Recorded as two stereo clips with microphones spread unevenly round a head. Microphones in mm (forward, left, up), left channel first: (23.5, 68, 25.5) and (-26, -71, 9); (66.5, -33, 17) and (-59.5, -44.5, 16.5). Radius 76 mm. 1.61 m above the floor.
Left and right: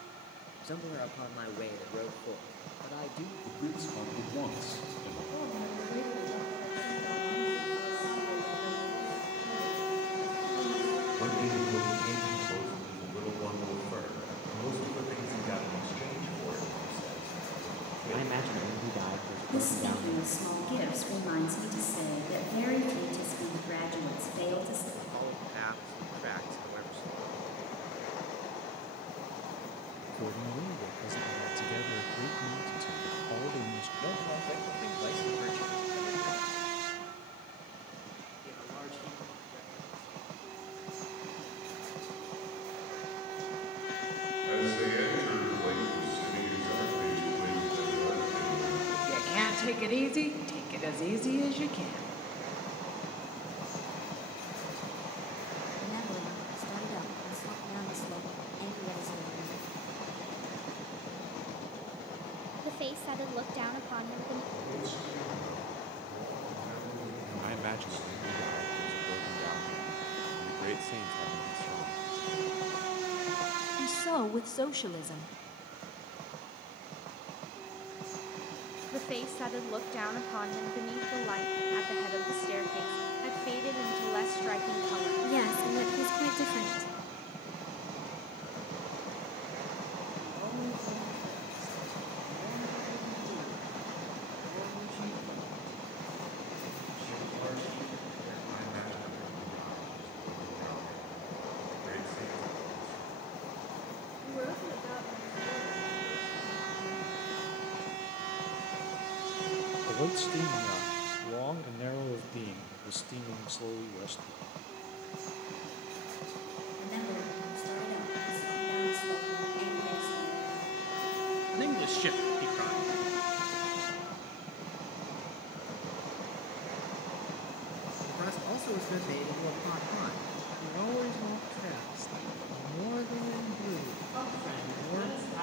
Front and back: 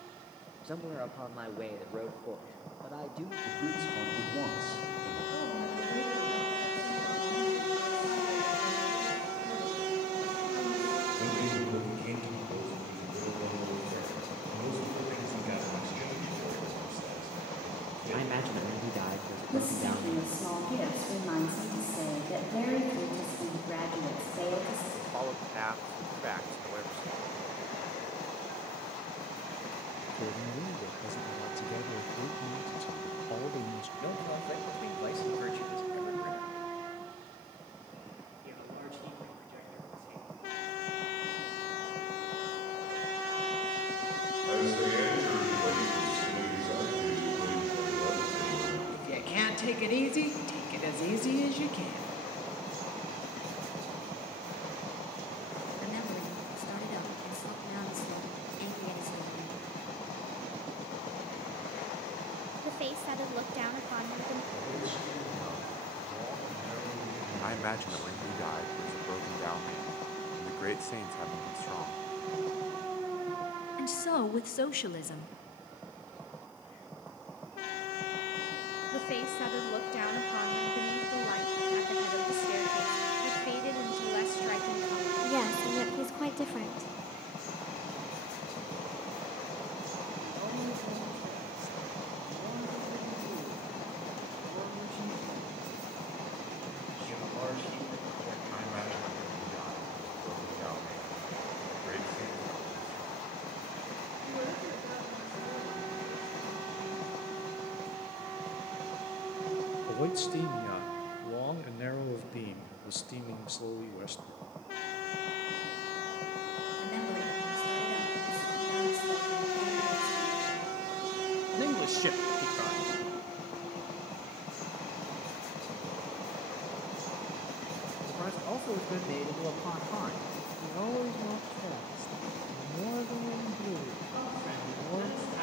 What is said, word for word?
Somewhere upon my way the road fork, but I do the goods only once. When we came to close the little one will first, most of the things he got in exchange for it, says. I imagine that when he died, the speaking of small gifts reminds me to say that very few Tuskegee graduates fail to follow the path of the tracks, however small. Gordon Winwood wasn't allowed to go to a great multitude of all the most no conflict between vice and virtue. As they entered, Blake was sitting exactly as Blake had left him. If you can't take it easy, take it as easy as you can. Looked down upon him. I imagine that when he died, there was a broken down man, and the great saints haven't been strong. And so with socialism. The face that had looked down upon him beneath the light at the head of the staircase had faded into less striking color. Yes, and it was quite different. The white steam yacht, long and narrow of beam, was steaming slowly westward. An English ship, he cried. The press also has been made into a pon-pon. We always want crafts. Northern blue.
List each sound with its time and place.
0.6 s a man speaking: 100° left, 1.3 m
3.5 s a man speaking: 120° left, 3 m
5.3 s a woman speaking: 30° left, 3.5 m
11.2 s a man speaking: 150° left, 6.5 m
18.1 s a man speaking: 155° right, 1.0 m
19.5 s a woman speaking: 85° left, 3 m
24.9 s a man speaking: 100° right, 0.8 m
30.1 s a man speaking: 55° left, 0.5 m
34.0 s a man speaking: 35° left, 2 m
38.4 s a man speaking: 160° left, 4.5 m
44.5 s a man speaking: 120° right, 8 m
48.9 s a woman speaking: 10° right, 2 m
55.8 s a woman speaking: straight ahead, 2.0 m
62.6 s a woman speaking: 165° right, 0.7 m
64.5 s a man speaking: 95° right, 9 m
67.4 s a man speaking: 65° right, 0.6 m
73.8 s a woman speaking: 5° left, 0.7 m
78.9 s a woman speaking: 15° right, 0.9 m
85.2 s a woman speaking: 95° left, 0.9 m
90.2 s a woman speaking: 150° right, 3.5 m
97.0 s a man speaking: 95° right, 8 m
98.5 s a man speaking: 95° right, 6.5 m
104.2 s a woman speaking: 155° left, 1.5 m
109.9 s a man speaking: 20° left, 1.0 m
116.8 s a woman speaking: 35° left, 4.5 m
121.5 s a man speaking: 115° right, 1.2 m
128.1 s a man speaking: 85° left, 1.9 m
130.6 s a woman speaking: 60° left, 0.9 m
134.1 s a woman speaking: 175° left, 4.5 m